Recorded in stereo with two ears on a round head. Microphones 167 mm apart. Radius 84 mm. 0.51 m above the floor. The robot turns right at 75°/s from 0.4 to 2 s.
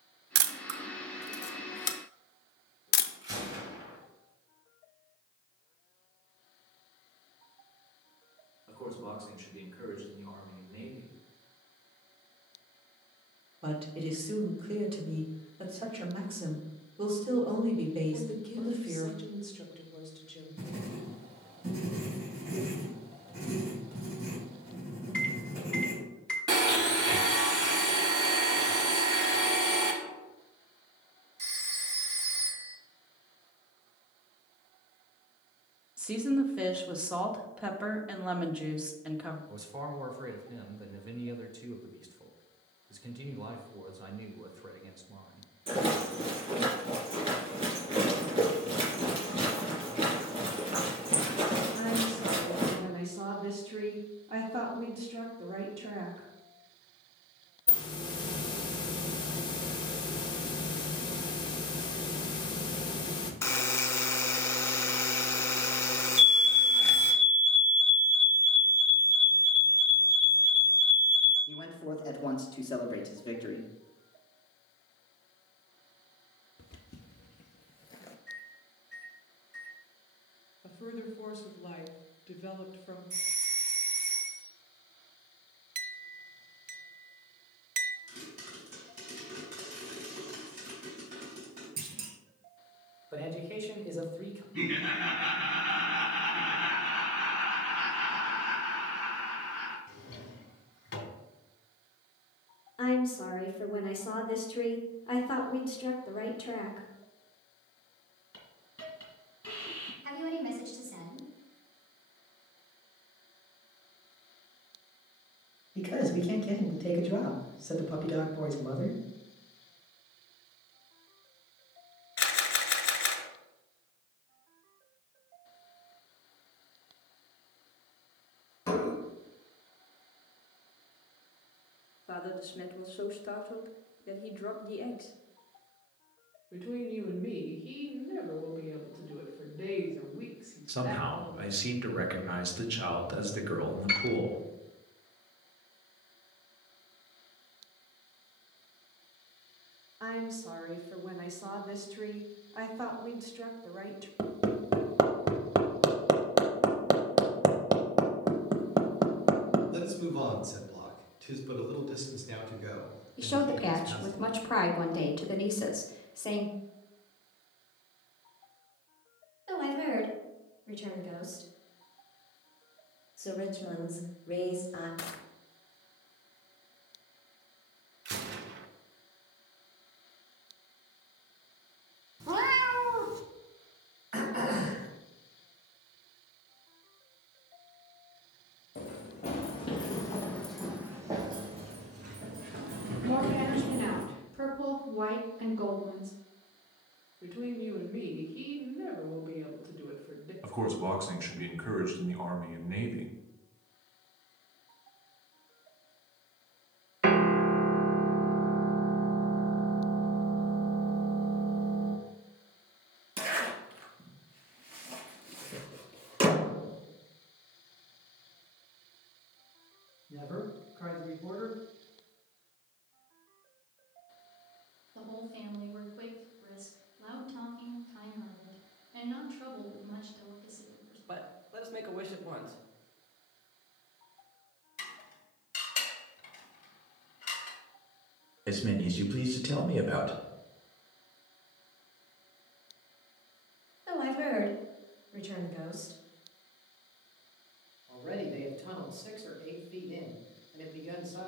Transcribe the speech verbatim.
Of course, boxing should be encouraged in the Army and Navy. But it is soon clear to me that such a maxim will still only be based on the fear of... Such an instructor was to Jim. Season the fish with salt, pepper, and lemon juice, and cover. I was far more afraid of him than of any other two of the beast folk. His continued life was, I knew, a threat against mine. I'm sorry. When I saw this tree, I thought we'd struck the right track. He went forth at once to celebrate his victory. A further force of life developed from... But education is of three kinds. I'm sorry, for when I saw this tree, I thought we'd struck the right track. Have you any message to send? Because we can't get him to take a job, said the puppy dog boy's mother. Father De Smet was so startled that he dropped the eggs. Between you and me, he never will be able to do it for days or weeks. Somehow, I seem to recognize the child as the girl in the pool. I'm sorry, for when I saw this tree, I thought we'd struck the right tree. Let's move on, said Block. 'Tis but a little distance now to go. He showed the patch with much pride one day to the nieces, saying, "Oh, I've heard," returned Ghost. Sir Richmond's raised on... More banners went out, purple, white, and gold ones. Between you and me, he never will be able to do it for days. Of course, boxing should be encouraged in the Army and Navy. Never, cried the reporter. The whole family were quick, brisk, loud-talking, kind-hearted, and not troubled with much delicacy. But let us make a wish at once. As many as you please to tell me about. Oh, I've heard, returned the Ghost. Already they have tunneled six or eight feet in, and have begun...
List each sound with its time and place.
0.3 s a camera shutter: 55° right (ahead or behind), 0.6 m; by 3.1 s 50° left (ahead or behind), 0.6 m
3.2 s a gunshot: 20° right (ahead or behind), 2.0 m
8.7 s a man speaking: 15° right (ahead or behind), 3.5 m
13.6 s a woman speaking: 30° right (ahead or behind), 1.8 m
18.1 s a woman speaking: centre (ahead or behind), 1.9 m
20.6 s writing: 40° right (ahead or behind), 3.5 m
25.1 s a microwave: 5° left (ahead or behind), 0.9 m
26.5 s a blender: 20° right (ahead or behind), 1.3 m
31.4 s a phone ringing: 40° right (ahead or behind), 3 m
36.0 s a woman speaking: 5° right (ahead or behind), 0.8 m
39.5 s a man speaking: 20° right (ahead or behind), 1.0 m
45.7 s a rattle: 30° right (ahead or behind), 2.5 m
51.8 s a woman speaking: 35° right (ahead or behind), 1.1 m
57.7 s a hiss: 25° left (ahead or behind), 0.9 m
63.4 s a buzzer: 15° left (ahead or behind), 0.7 m
66.2 s a fire alarm: 5° right (ahead or behind), 1.7 m
71.5 s a man speaking: 25° left (ahead or behind), 0.7 m
76.6 s footsteps: 65° left (ahead or behind), 1.1 m; by 78.2 s 10° left (ahead or behind), 0.6 m
78.3 s a microwave: 5° right (ahead or behind), 3.5 m
80.6 s a woman speaking: 40° left (ahead or behind), 1.0 m
83.1 s a doorbell: 20° right (ahead or behind), 2.5 m
85.8 s a clink: 45° right (ahead or behind), 0.5 m
88.1 s a pop: 45° right (ahead or behind), 3.5 m
91.8 s a clunk: 55° right (ahead or behind), 1.6 m
93.1 s a man speaking: 15° right (ahead or behind), 1.9 m
94.5 s laughter: 5° right (ahead or behind), 3.5 m
99.9 s a drawer: 65° left (ahead or behind), 1.3 m
102.8 s a woman speaking: 30° left (ahead or behind), 1.4 m
108.3 s a hiss: 10° left (ahead or behind), 2.5 m
110.0 s a woman speaking: 55° right (ahead or behind), 3 m
115.8 s a man speaking: centre (ahead or behind), 2.5 m
122.2 s a camera shutter: 75° left (ahead or behind), 1.2 m
128.7 s dishes clattering: 15° left (ahead or behind), 2.5 m
132.1 s a woman speaking: 45° left (ahead or behind), 1.1 m
136.5 s a woman speaking: 5° right (ahead or behind), 1.5 m
140.7 s a man speaking: 55° right (ahead or behind), 1.2 m
143.9 s a piano: 30° right (ahead or behind), 3.5 m
150.0 s a woman speaking: 20° right (ahead or behind), 1.1 m
154.2 s hammering: 20° right (ahead or behind), 0.5 m
159.7 s a man speaking: 65° right (ahead or behind), 1.8 m
163.2 s a woman speaking: 25° left (ahead or behind), 0.9 m
169.5 s a woman speaking: 35° right (ahead or behind), 3 m
173.2 s a woman speaking: 35° left (ahead or behind), 1.3 m
175.0 s crushing: 55° left (ahead or behind), 0.8 m
178.1 s a gunshot: 60° right (ahead or behind), 0.6 m
182.2 s a cat meowing: 20° right (ahead or behind), 0.8 m
184.1 s throat clearing: 45° right (ahead or behind), 3 m
188.8 s running footsteps: 45° left (ahead or behind), 1.3 m; by 194.0 s 65° right (ahead or behind), 2.0 m
193.0 s a woman speaking: 55° right (ahead or behind), 1.8 m
197.2 s a woman speaking: 15° right (ahead or behind), 1.4 m
200.4 s a man speaking: 15° right (ahead or behind), 1.2 m
207.0 s a piano: 60° right (ahead or behind), 1.5 m
213.2 s a zipper: 30° right (ahead or behind), 2.5 m
220.1 s a man speaking: 5° left (ahead or behind), 3 m
224.9 s a woman speaking: 55° right (ahead or behind), 2.0 m
231.1 s a man speaking: 45° right (ahead or behind), 1.4 m
234.8 s dishes clattering: 45° left (ahead or behind), 1.4 m
238.5 s a man speaking: 15° right (ahead or behind), 0.9 m
243.9 s a woman speaking: 15° right (ahead or behind), 3 m
247.9 s a man speaking: 45° right (ahead or behind), 3 m